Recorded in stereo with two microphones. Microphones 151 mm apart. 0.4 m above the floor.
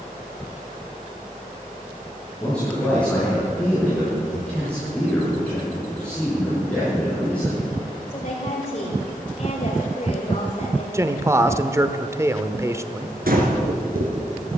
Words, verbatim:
Once or twice I had a feeling of intense fear which I could perceive no definite reason. So they had tea, and as it grew, Mom said... Jenny paused and jerked her tail impatiently.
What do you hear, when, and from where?
2.4 s a man speaking: 10° left (ahead or behind), 6 m
8.1 s a woman speaking: 50° left (ahead or behind), 1.9 m
10.9 s a man speaking: 20° right (ahead or behind), 0.8 m
13.3 s breathing: 75° right (ahead or behind), 2.5 m